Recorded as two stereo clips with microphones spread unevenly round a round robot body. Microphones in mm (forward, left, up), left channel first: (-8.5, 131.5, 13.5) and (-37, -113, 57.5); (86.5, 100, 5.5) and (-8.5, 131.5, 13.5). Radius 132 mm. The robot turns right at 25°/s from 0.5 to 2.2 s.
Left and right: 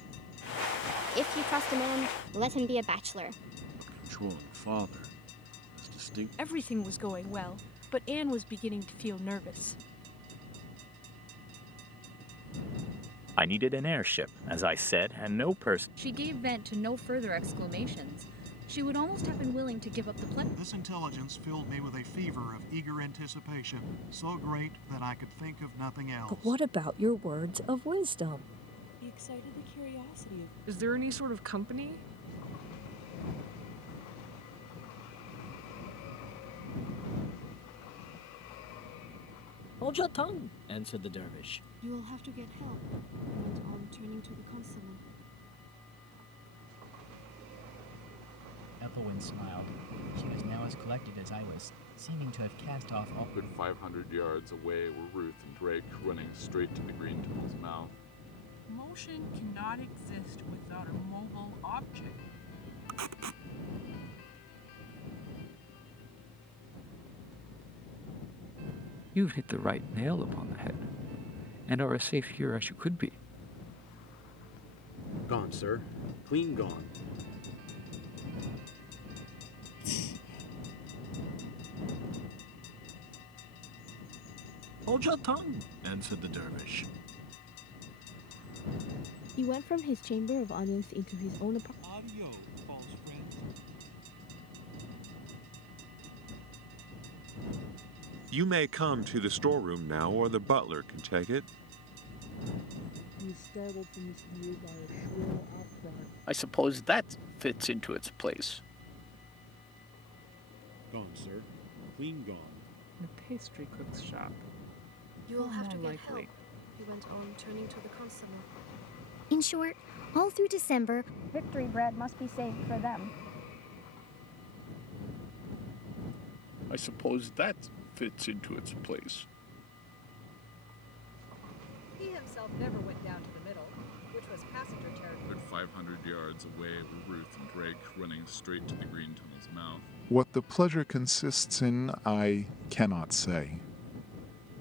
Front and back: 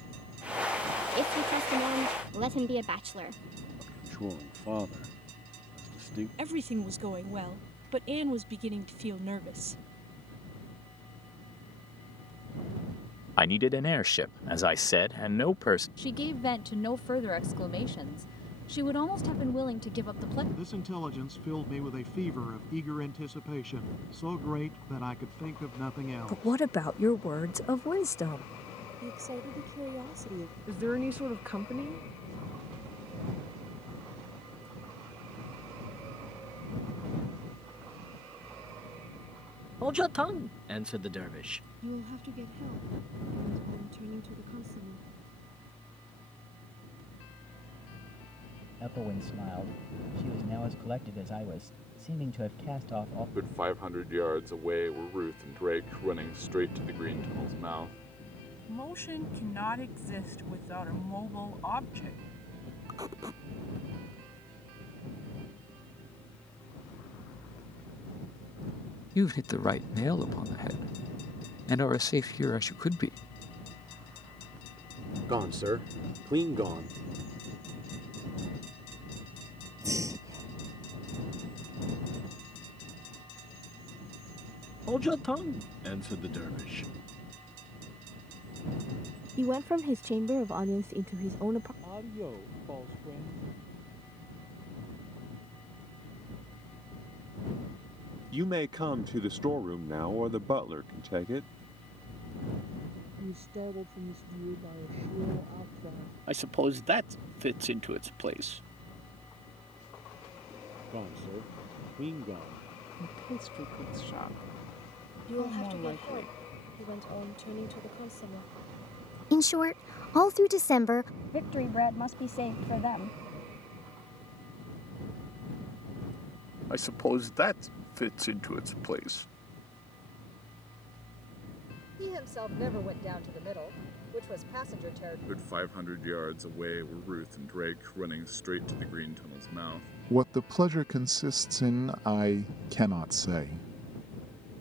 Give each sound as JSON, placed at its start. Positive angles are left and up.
{"t": 1.1, "sound": "a woman speaking", "azimuth_deg": 165}
{"t": 3.8, "sound": "a man speaking", "azimuth_deg": -120}
{"t": 6.4, "sound": "a woman speaking", "azimuth_deg": 160}
{"t": 13.4, "sound": "a man speaking", "azimuth_deg": -5}
{"t": 16.0, "sound": "a woman speaking", "azimuth_deg": -45}
{"t": 20.5, "sound": "a man speaking", "azimuth_deg": -110}
{"t": 26.3, "sound": "a woman speaking", "azimuth_deg": -25}
{"t": 29.0, "sound": "a woman speaking", "azimuth_deg": 105}
{"t": 30.7, "sound": "a woman speaking", "azimuth_deg": -120}
{"t": 39.8, "sound": "a man speaking", "azimuth_deg": 80}
{"t": 41.8, "sound": "a woman speaking", "azimuth_deg": -160}
{"t": 48.8, "sound": "a man speaking", "azimuth_deg": -115}
{"t": 53.4, "sound": "a man speaking", "azimuth_deg": 95}
{"t": 58.7, "sound": "a woman speaking", "azimuth_deg": 50}
{"t": 62.9, "sound": "tape being pulled", "azimuth_deg": -120}
{"t": 69.2, "sound": "a man speaking", "azimuth_deg": -5}
{"t": 75.3, "sound": "a man speaking", "azimuth_deg": 115}
{"t": 79.8, "sound": "breathing", "azimuth_deg": 105}
{"t": 84.9, "sound": "a man speaking", "azimuth_deg": -105}
{"t": 89.4, "sound": "a woman speaking", "azimuth_deg": 95}
{"t": 91.8, "sound": "a man speaking", "azimuth_deg": -120}
{"t": 98.3, "sound": "a man speaking", "azimuth_deg": -140}
{"t": 103.2, "sound": "a man speaking", "azimuth_deg": 145}
{"t": 106.3, "sound": "a man speaking", "azimuth_deg": 170}
{"t": 110.9, "sound": "a man speaking", "azimuth_deg": -140}
{"t": 113.0, "sound": "a woman speaking", "azimuth_deg": -40}
{"t": 115.3, "sound": "a woman speaking", "azimuth_deg": -55}
{"t": 119.3, "sound": "a woman speaking", "azimuth_deg": 35}
{"t": 121.3, "sound": "a woman speaking", "azimuth_deg": 0}
{"t": 126.7, "sound": "a man speaking", "azimuth_deg": 35}
{"t": 132.0, "sound": "a woman speaking", "azimuth_deg": 110}
{"t": 135.3, "sound": "a man speaking", "azimuth_deg": 100}
{"t": 140.1, "sound": "a man speaking", "azimuth_deg": 155}